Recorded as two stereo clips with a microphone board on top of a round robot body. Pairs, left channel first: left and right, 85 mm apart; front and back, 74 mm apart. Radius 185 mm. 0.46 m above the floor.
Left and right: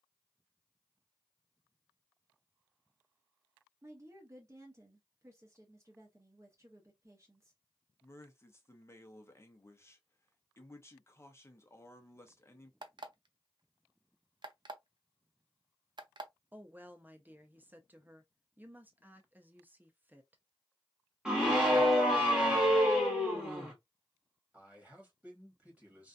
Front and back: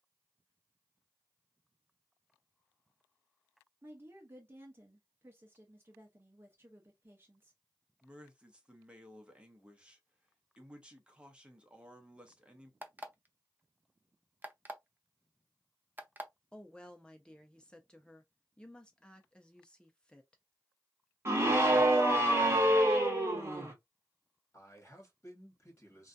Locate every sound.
3.8 s a woman speaking: 135° right, 0.9 m
8.0 s a man speaking: 115° left, 1.0 m
12.8 s an alarm clock: 115° right, 0.6 m
16.5 s a woman speaking: 60° right, 0.7 m
21.2 s a scream: 165° right, 1.0 m
24.5 s a man speaking: 25° right, 1.4 m